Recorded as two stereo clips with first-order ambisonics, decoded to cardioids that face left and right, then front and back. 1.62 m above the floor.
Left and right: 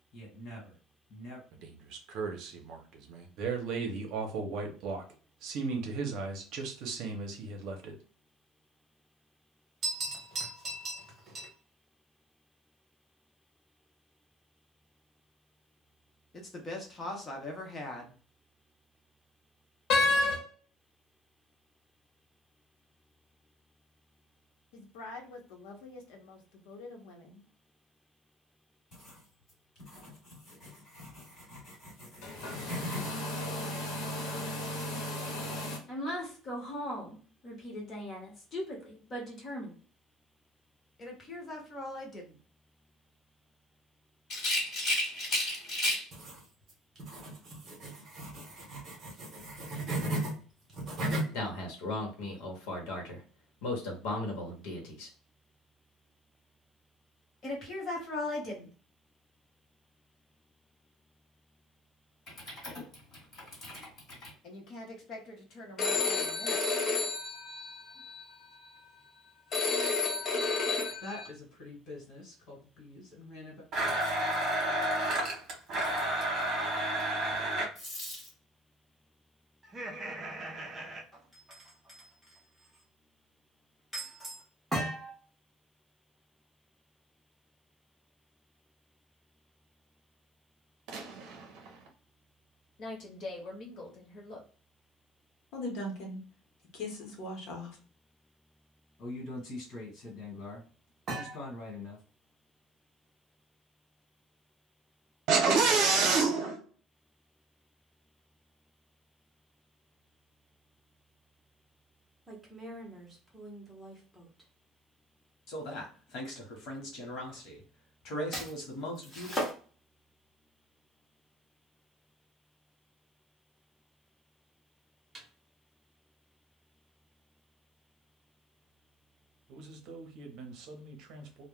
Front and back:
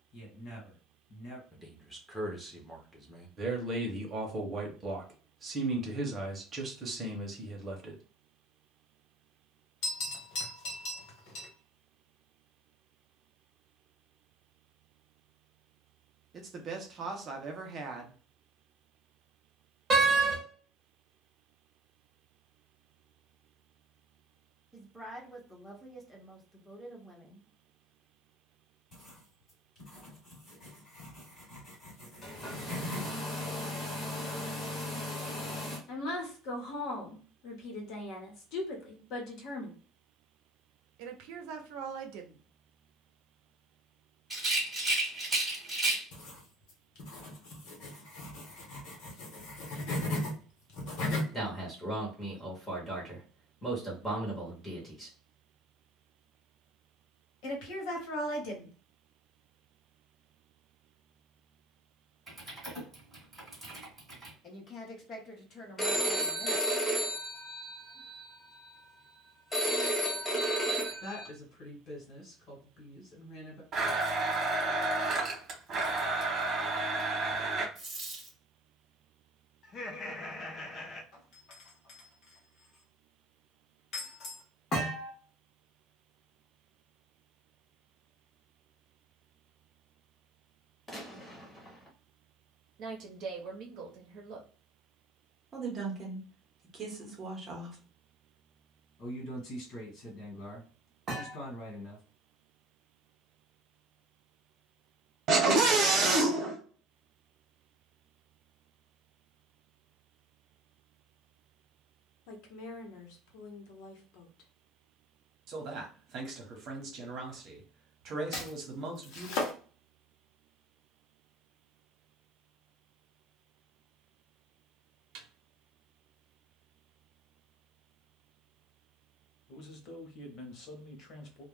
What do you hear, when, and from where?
0.1 s a man speaking: 40° left, 1.5 m
1.5 s a man speaking: 85° right, 0.5 m
3.4 s a man speaking: 110° right, 0.7 m
9.8 s a bell: 25° right, 1.1 m
16.3 s a man speaking: 145° left, 0.6 m
19.9 s a door slam: 110° left, 1.3 m
24.7 s a woman speaking: 85° left, 0.8 m
28.9 s writing: 50° left, 1.7 m
32.2 s a hair dryer: 65° left, 1.0 m
35.9 s a woman speaking: 30° left, 1.0 m
41.0 s a woman speaking: 160° left, 0.6 m
44.3 s a rattle: 90° left, 1.6 m
46.1 s writing: 25° right, 0.9 m
51.3 s a man speaking: 80° left, 0.9 m
57.4 s a woman speaking: 25° left, 1.1 m
62.3 s typing on a keyboard: 100° left, 1.7 m
64.4 s a woman speaking: 50° left, 0.9 m
65.8 s a phone ringing: 65° left, 0.5 m
71.0 s a woman speaking: 35° left, 1.4 m
73.7 s a blender: 130° right, 1.0 m
77.8 s a dropped coin: 135° left, 1.5 m
79.6 s laughter: 30° right, 0.6 m
81.1 s a doorbell: 5° left, 0.9 m
84.7 s a thud: 5° right, 1.0 m
90.9 s a gunshot: 70° right, 0.7 m
92.8 s a woman speaking: 140° left, 0.8 m
95.5 s a woman speaking: 115° left, 1.0 m
99.0 s a man speaking: 40° left, 1.5 m
101.1 s a thud: 120° right, 1.0 m
105.3 s a scream: 125° right, 0.8 m
112.3 s a woman speaking: straight ahead, 0.8 m
115.5 s a man speaking: 130° left, 1.0 m
118.3 s chopping: 15° left, 0.7 m
125.2 s a snare drum: 165° right, 0.7 m
129.5 s a man speaking: 50° right, 0.7 m